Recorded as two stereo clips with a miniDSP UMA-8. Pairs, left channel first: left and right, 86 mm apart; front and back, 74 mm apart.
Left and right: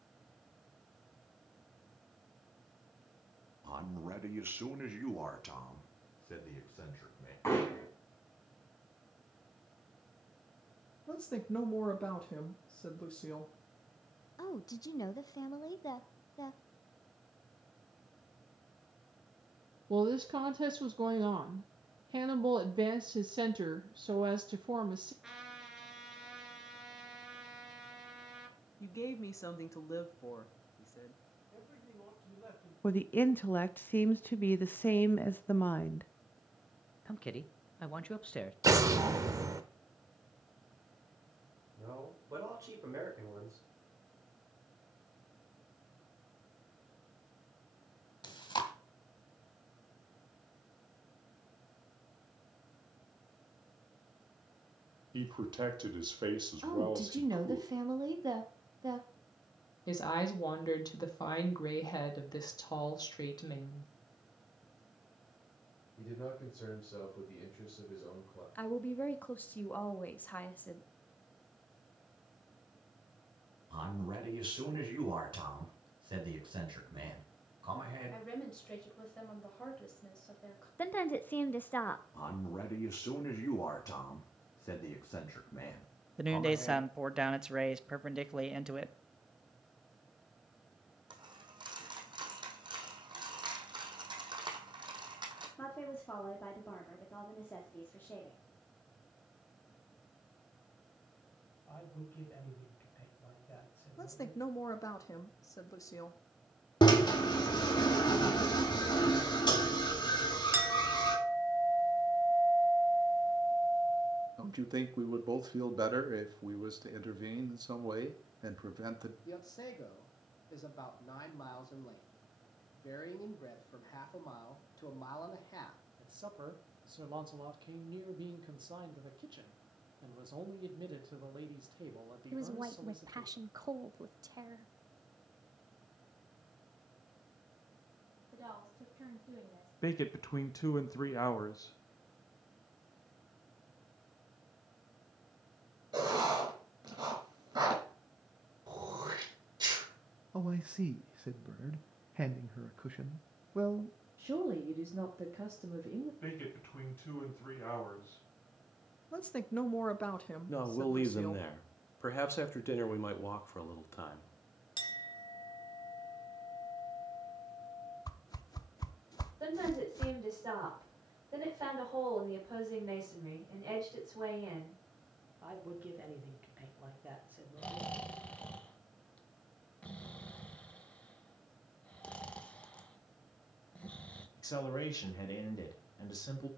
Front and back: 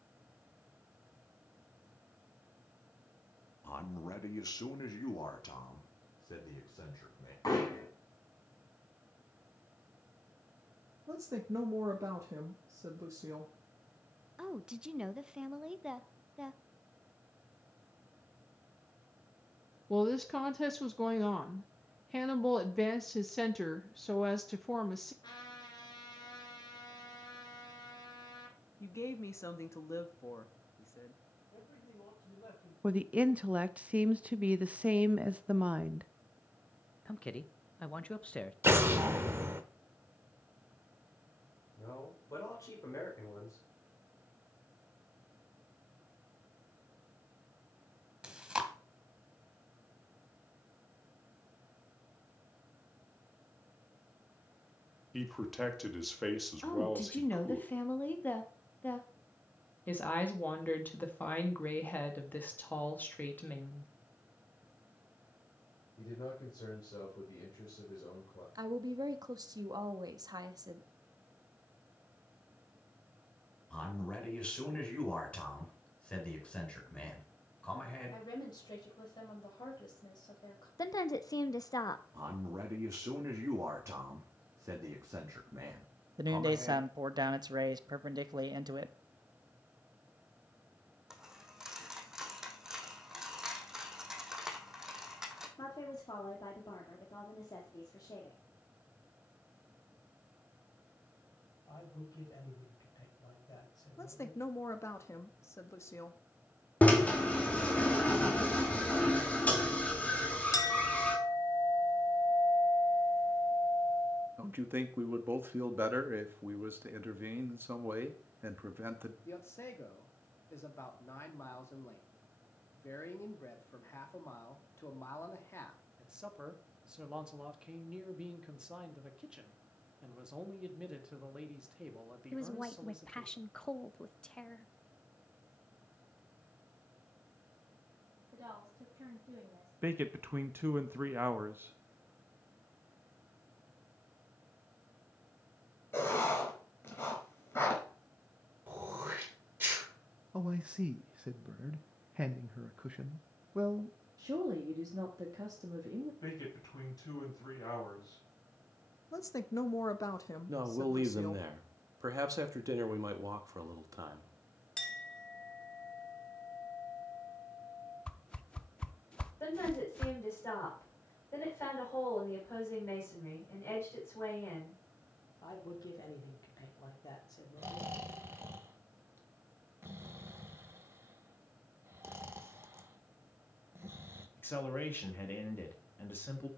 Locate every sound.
3.6 s a man speaking: 60° right, 1.2 m; by 7.3 s 25° left, 2.5 m
7.4 s hammering: 30° left, 5.5 m
11.1 s a woman speaking: 160° left, 1.2 m
14.4 s a woman speaking: 105° left, 0.6 m
19.9 s a woman speaking: 85° right, 0.6 m
25.2 s a trumpet: 5° right, 2.5 m
28.8 s a woman speaking: 45° left, 1.0 m
31.5 s a man speaking: 5° left, 4 m
32.8 s a woman speaking: 130° left, 0.5 m
37.0 s a man speaking: 40° left, 0.6 m
38.6 s an explosion: 130° right, 0.8 m
41.8 s a man speaking: 40° right, 4 m
48.2 s chewing: 105° left, 1.5 m
55.1 s a man speaking: 90° right, 1.8 m
56.6 s a woman speaking: 60° right, 1.6 m
59.9 s a woman speaking: 60° left, 1.7 m
66.0 s a man speaking: 15° left, 4.5 m
68.5 s a woman speaking: 160° left, 1.1 m
73.7 s a man speaking: 75° right, 4 m
78.1 s a woman speaking: 10° left, 5.5 m
80.8 s a woman speaking: 25° left, 0.8 m
82.1 s a man speaking: 135° left, 1.4 m
86.2 s a man speaking: 170° right, 0.7 m
91.1 s a dropped coin: 100° right, 2 m
95.6 s a woman speaking: 25° left, 1.8 m
101.7 s a man speaking: 20° left, 6.5 m
104.0 s a woman speaking: 45° left, 1.2 m
106.8 s a drill: 70° left, 2 m
110.5 s a clink: 30° right, 1.5 m
114.4 s a man speaking: 120° right, 1.3 m
119.2 s a man speaking: 50° left, 1.7 m
126.0 s a man speaking: 100° right, 1.7 m
132.3 s a woman speaking: 75° right, 0.7 m
138.3 s a woman speaking: 140° right, 2 m
139.8 s a man speaking: 125° left, 0.7 m
145.9 s writing: 55° right, 5 m
148.7 s throat clearing: 120° right, 3.5 m
150.3 s a man speaking: 135° right, 0.7 m
154.2 s a woman speaking: 150° right, 1.5 m
156.2 s a man speaking: 20° left, 5 m
159.1 s a woman speaking: 20° left, 0.8 m
160.5 s a man speaking: 145° left, 1.3 m
164.8 s a clink: 80° left, 1.4 m
168.1 s a whoosh: 70° left, 0.5 m
169.4 s a woman speaking: 50° right, 5.5 m
175.4 s a man speaking: 20° right, 3 m
177.6 s snoring: 155° left, 0.9 m
184.4 s a man speaking: 55° left, 1.9 m